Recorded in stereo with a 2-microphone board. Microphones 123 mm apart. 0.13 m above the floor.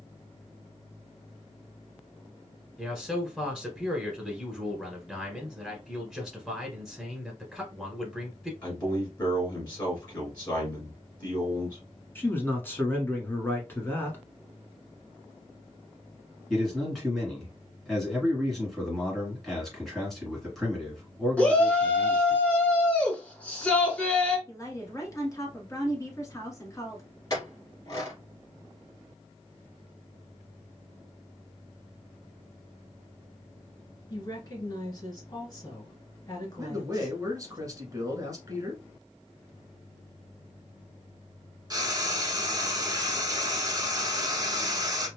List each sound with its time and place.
2.8 s a man speaking: centre (ahead or behind), 1.1 m
8.6 s a man speaking: 35° left (ahead or behind), 1.8 m
12.2 s a man speaking: 15° left (ahead or behind), 1.1 m
16.5 s a man speaking: centre (ahead or behind), 1.9 m
21.4 s a shout: 10° left (ahead or behind), 1.2 m
24.5 s a woman speaking: 25° left (ahead or behind), 1.3 m
27.3 s a clink: 35° left (ahead or behind), 1.6 m
34.1 s a woman speaking: 35° left (ahead or behind), 2 m
36.6 s a man speaking: 30° right (ahead or behind), 1.2 m
41.7 s frying: 30° right (ahead or behind), 1.0 m